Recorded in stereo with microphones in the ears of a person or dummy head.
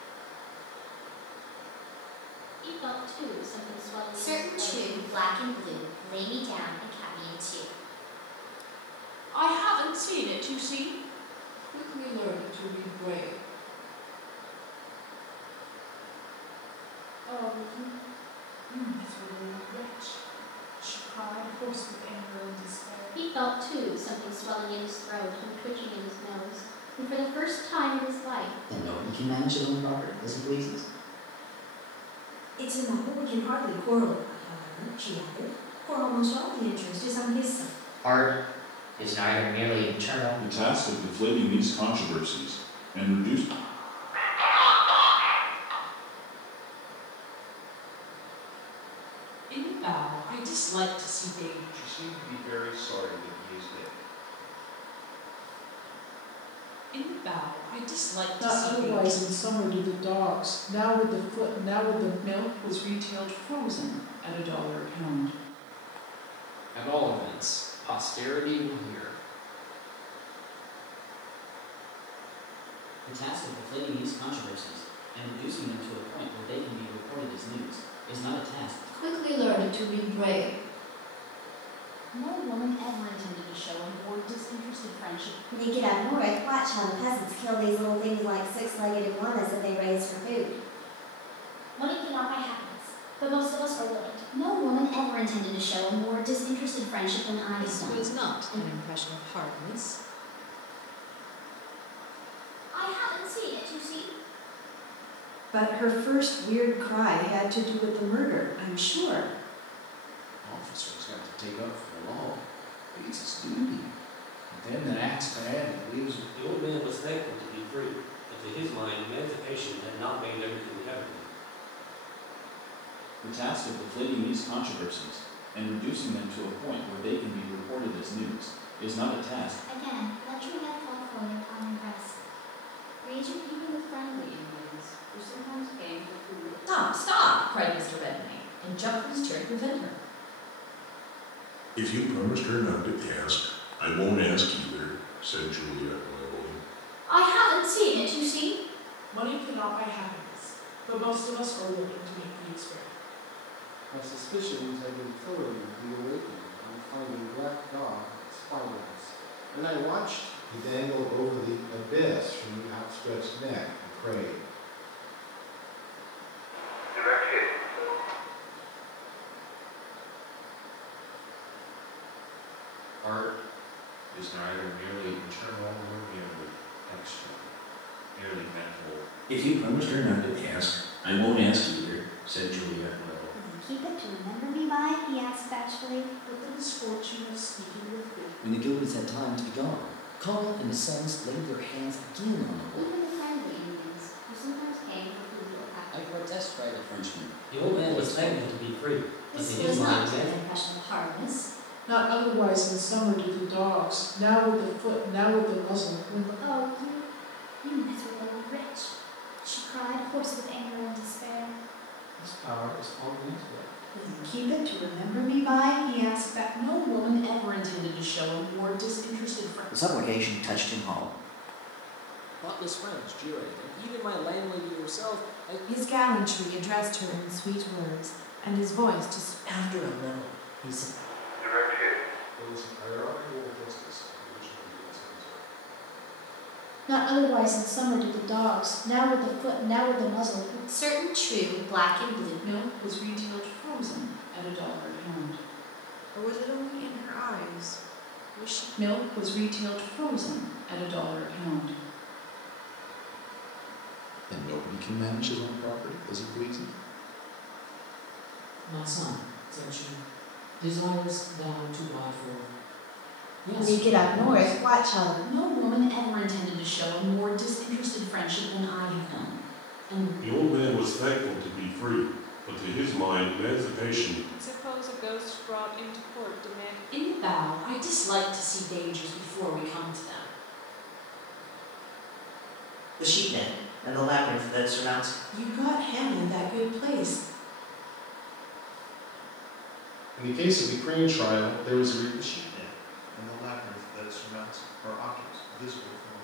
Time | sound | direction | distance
2.6 | a woman speaking | 45° left (ahead or behind) | 1.2 m
4.1 | a woman speaking | 55° right (ahead or behind) | 0.7 m
9.3 | a woman speaking | 50° right (ahead or behind) | 0.7 m
11.6 | a woman speaking | 55° right (ahead or behind) | 0.7 m
17.3 | a woman speaking | 35° right (ahead or behind) | 0.8 m
23.1 | a woman speaking | 35° right (ahead or behind) | 1.3 m
28.7 | a man speaking | 15° right (ahead or behind) | 1.3 m
32.6 | a woman speaking | 30° right (ahead or behind) | 1.9 m
38.0 | a man speaking | 10° right (ahead or behind) | 1.4 m
40.4 | a man speaking | 15° right (ahead or behind) | 0.7 m
43.5 | a man speaking | 35° right (ahead or behind) | 1.3 m
49.5 | a woman speaking | 55° right (ahead or behind) | 1.7 m
51.7 | a man speaking | 50° right (ahead or behind) | 1.7 m
56.9 | a woman speaking | 40° right (ahead or behind) | 0.8 m
58.4 | a woman speaking | 20° left (ahead or behind) | 0.5 m
62.2 | a woman speaking | 40° right (ahead or behind) | 1.3 m
66.8 | a man speaking | 10° left (ahead or behind) | 1.0 m
73.0 | a man speaking | 40° right (ahead or behind) | 2.0 m
78.9 | a woman speaking | 65° right (ahead or behind) | 1.4 m
82.1 | a woman speaking | 5° left (ahead or behind) | 0.8 m
85.5 | a woman speaking | 85° right | 1.3 m
91.8 | a woman speaking | 40° right (ahead or behind) | 1.5 m
94.3 | a woman speaking | 35° right (ahead or behind) | 1.8 m
97.6 | a woman speaking | 45° left (ahead or behind) | 0.6 m
102.7 | a woman speaking | 10° right (ahead or behind) | 0.8 m
105.5 | a woman speaking | 55° right (ahead or behind) | 0.8 m
110.4 | a man speaking | 20° left (ahead or behind) | 0.9 m
116.3 | a man speaking | 10° right (ahead or behind) | 1.2 m
123.2 | a man speaking | 5° right (ahead or behind) | 0.7 m
129.7 | a woman speaking | 5° left (ahead or behind) | 0.9 m
133.4 | a woman speaking | 10° right (ahead or behind) | 0.6 m
136.7 | a woman speaking | 25° left (ahead or behind) | 1.3 m
141.8 | a man speaking | 30° left (ahead or behind) | 1.0 m
147.1 | a woman speaking | 70° right (ahead or behind) | 1.4 m
149.1 | a woman speaking | 60° right (ahead or behind) | 1.5 m
153.9 | a man speaking | 55° right (ahead or behind) | 0.7 m
160.5 | a man speaking | 60° right (ahead or behind) | 1.8 m
166.5 | a man speaking | 45° left (ahead or behind) | 0.7 m
173.0 | a man speaking | 65° right (ahead or behind) | 1.9 m
179.3 | a man speaking | 55° right (ahead or behind) | 0.9 m
183.3 | a woman speaking | 15° right (ahead or behind) | 0.6 m
186.3 | a woman speaking | 30° left (ahead or behind) | 0.9 m
188.4 | a man speaking | 50° left (ahead or behind) | 0.8 m
192.8 | a woman speaking | 75° right (ahead or behind) | 0.6 m
195.9 | a man speaking | 20° right (ahead or behind) | 0.7 m
197.5 | a man speaking | 45° left (ahead or behind) | 1.0 m
199.3 | a woman speaking | 45° right (ahead or behind) | 1.3 m
201.9 | a woman speaking | 60° right (ahead or behind) | 1.7 m
206.4 | a woman speaking | 40° right (ahead or behind) | 0.7 m
212.2 | a man speaking | 40° right (ahead or behind) | 1.4 m
213.9 | a woman speaking | 55° right (ahead or behind) | 0.8 m
216.5 | a woman speaking | 80° right | 1.0 m
219.7 | a man speaking | 15° left (ahead or behind) | 0.5 m
222.4 | a man speaking | 10° left (ahead or behind) | 0.5 m
225.7 | a woman speaking | 75° left (ahead or behind) | 0.7 m
229.4 | a man speaking | centre (ahead or behind) | 0.6 m
231.0 | a man speaking | 45° right (ahead or behind) | 0.7 m
232.4 | a man speaking | 15° right (ahead or behind) | 1.4 m
236.9 | a woman speaking | 20° right (ahead or behind) | 1.0 m
240.7 | a woman speaking | 5° left (ahead or behind) | 1.0 m
242.4 | a woman speaking | 70° right (ahead or behind) | 1.5 m
246.2 | a woman speaking | 60° left (ahead or behind) | 0.6 m
248.8 | a woman speaking | 5° right (ahead or behind) | 0.9 m
254.3 | a man speaking | 45° left (ahead or behind) | 0.6 m
258.7 | a man speaking | 85° right | 1.4 m
263.6 | a woman speaking | 75° left (ahead or behind) | 0.5 m
265.2 | a woman speaking | 60° right (ahead or behind) | 1.5 m
270.2 | a man speaking | 15° right (ahead or behind) | 1.4 m
274.3 | a woman speaking | 25° left (ahead or behind) | 0.5 m
276.9 | a woman speaking | 70° right (ahead or behind) | 1.5 m
283.0 | a man speaking | 65° right (ahead or behind) | 0.9 m
285.3 | a woman speaking | 45° right (ahead or behind) | 1.0 m
290.2 | a man speaking | 15° left (ahead or behind) | 1.2 m
292.2 | a man speaking | 40° left (ahead or behind) | 1.3 m